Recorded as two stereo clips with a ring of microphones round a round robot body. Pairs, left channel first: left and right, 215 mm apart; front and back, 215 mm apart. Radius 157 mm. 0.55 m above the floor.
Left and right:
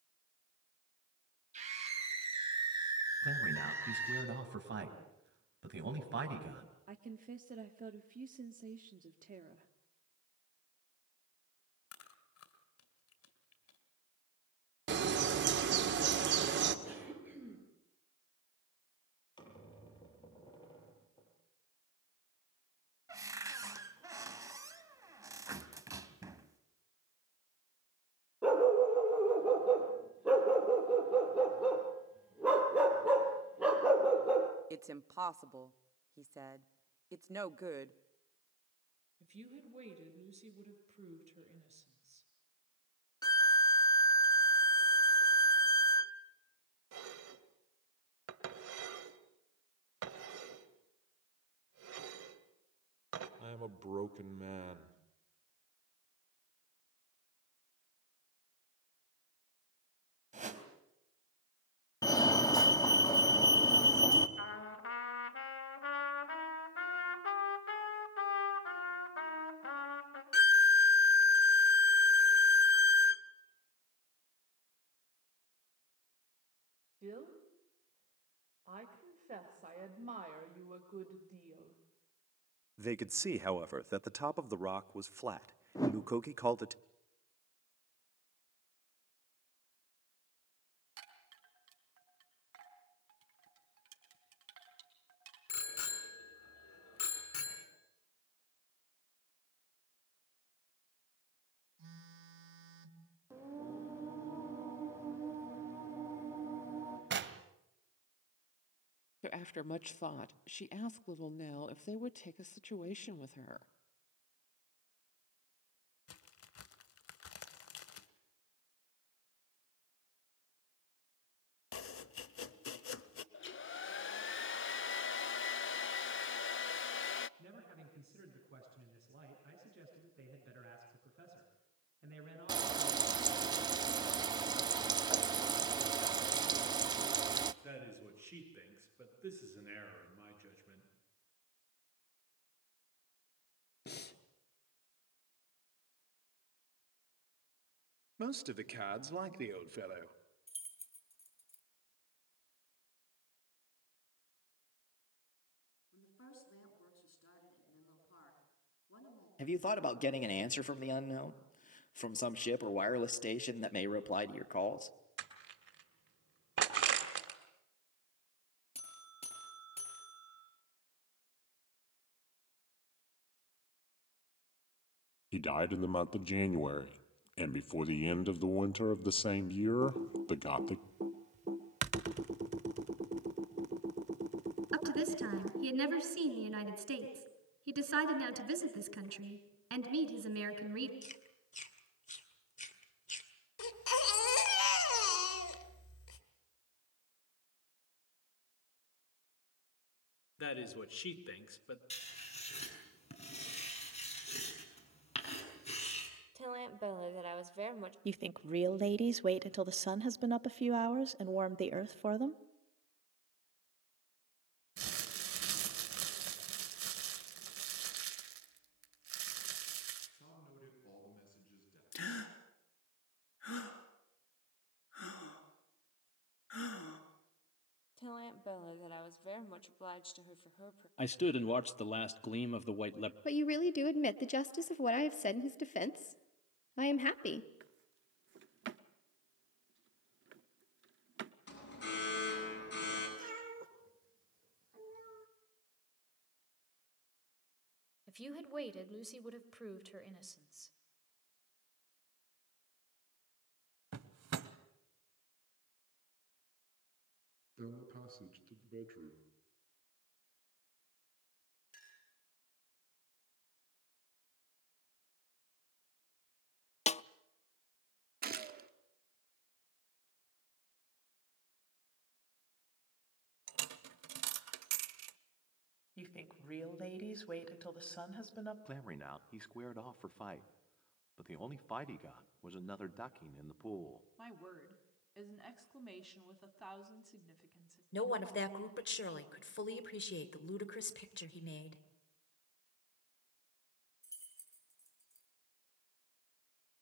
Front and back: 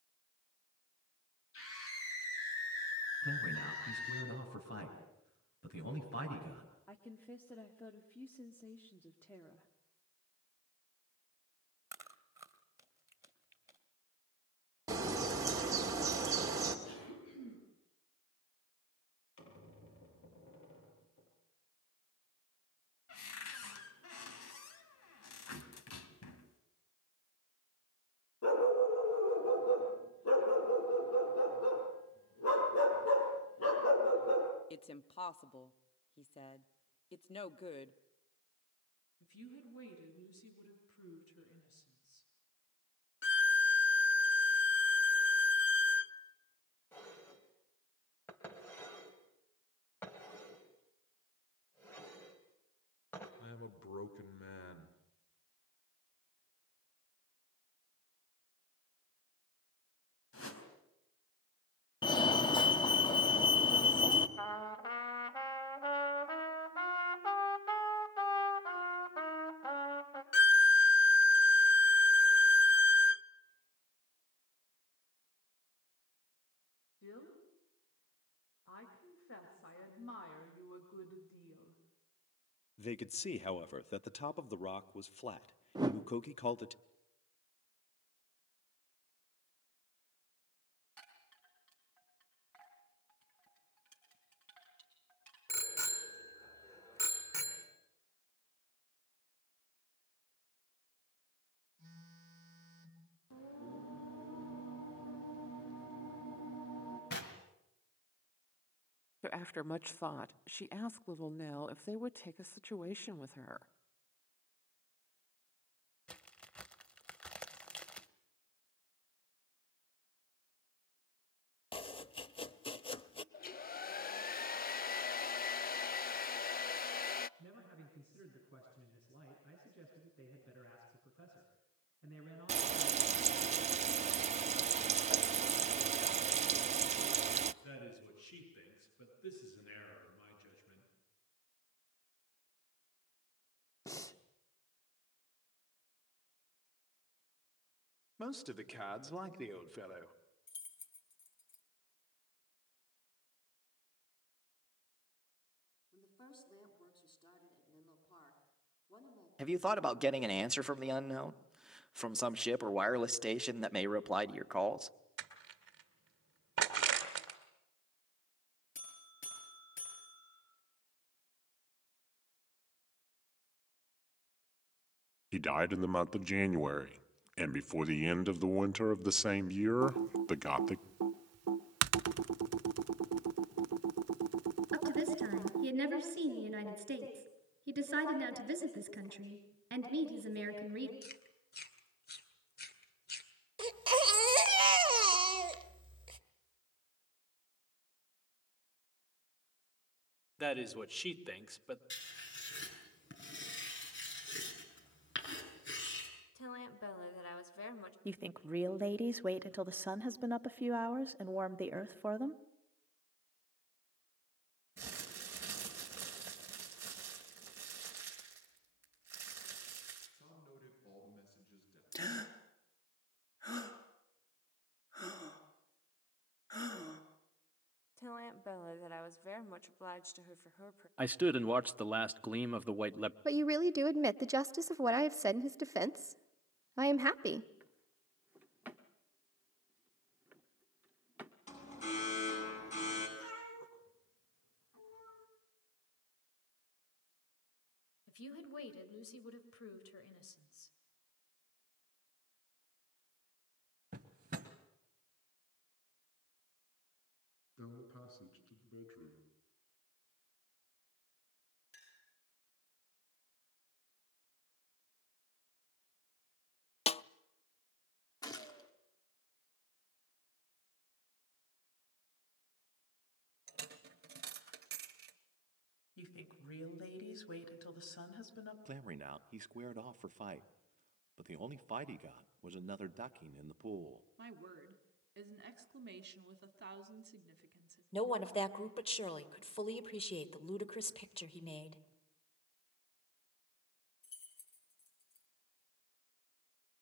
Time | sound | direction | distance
1.5 | a scream | 35° right | 3.5 m
3.2 | a man speaking | 55° right | 4 m
6.9 | a woman speaking | 75° right | 1.4 m
11.9 | chewing | 105° left | 2 m
14.9 | a bird | 105° right | 2 m
16.9 | a cough | 10° right | 9.5 m
19.4 | a squeak | 20° left | 7.5 m
23.1 | a cupboard door | 15° right | 2 m
28.4 | a dog barking | 5° right | 5.5 m
34.7 | a woman speaking | 25° right | 0.7 m
39.2 | a woman speaking | 30° right | 8 m
43.2 | a violin | 20° left | 0.9 m
46.9 | dishes clattering | 85° right | 1.9 m
53.4 | a man speaking | 35° right | 1.9 m
60.3 | a whoosh | 35° right | 4 m
62.0 | a fire alarm | 35° left | 1.6 m
64.4 | a trumpet | 70° left | 3 m
70.3 | a violin | 45° left | 0.6 m
77.0 | a woman speaking | 35° right | 3 m
82.8 | a man speaking | 20° right | 0.7 m
85.8 | a whoosh | 135° left | 0.8 m
91.0 | a chime | 85° right | 4 m
95.5 | a bicycle bell | 80° left | 4 m
101.8 | a phone buzzing | 120° right | 2.5 m
103.3 | singing | 10° right | 8.5 m
107.1 | knocking | 55° right | 2.0 m
109.2 | a woman speaking | 75° left | 0.7 m
116.1 | a crack | 85° left | 1.1 m
121.7 | chopping | 70° left | 0.9 m
123.3 | a hair dryer | 55° left | 0.6 m
127.4 | a man speaking | 50° right | 6.5 m
132.5 | frying | 150° right | 0.6 m
137.6 | a man speaking | 10° right | 10 m
143.8 | breathing | 70° left | 1.4 m
148.2 | a man speaking | 90° right | 1.4 m
150.5 | keys jangling | 30° left | 3 m
155.9 | a woman speaking | 70° left | 5.5 m
159.4 | a man speaking | 95° left | 1.1 m
165.2 | crushing | 135° right | 2 m
168.8 | a buzzer | 25° left | 8.5 m
175.3 | a man speaking | 95° left | 0.7 m
179.8 | typing on a keyboard | 160° right | 0.5 m
184.7 | a woman speaking | 125° right | 4.5 m
191.0 | chewing | 35° left | 2.5 m
193.6 | a baby crying | 115° left | 1.7 m
200.4 | a man speaking | 90° left | 1.7 m
201.9 | writing | 30° left | 7 m
206.3 | a woman speaking | 30° right | 2 m
208.1 | a woman speaking | 105° right | 0.8 m
214.8 | crumpling | 100° right | 3 m
220.2 | a man speaking | 40° left | 8.5 m
221.9 | a gasp | 75° left | 3.5 m
228.0 | a woman speaking | 65° left | 1.3 m
231.0 | a man speaking | 105° left | 0.8 m
233.2 | a woman speaking | 110° left | 1.0 m
237.6 | a drawer | 100° right | 0.7 m
241.5 | an alarm | 55° left | 9 m
243.2 | a cat meowing | 40° right | 4.5 m
248.1 | a woman speaking | straight ahead | 2.5 m
253.9 | a drawer | 115° right | 0.9 m
257.6 | a man speaking | 40° right | 7 m
261.7 | a clink | 40° left | 7.5 m
266.9 | a snare drum | 45° left | 0.6 m
268.2 | a gunshot | 70° right | 1.4 m
273.5 | a dropped coin | 120° right | 0.5 m
276.0 | a woman speaking | 5° left | 4 m
278.6 | a man speaking | 170° left | 0.9 m
284.2 | a woman speaking | straight behind | 1.8 m
287.9 | a woman speaking | 60° left | 2.5 m
294.0 | keys jangling | 15° left | 8 m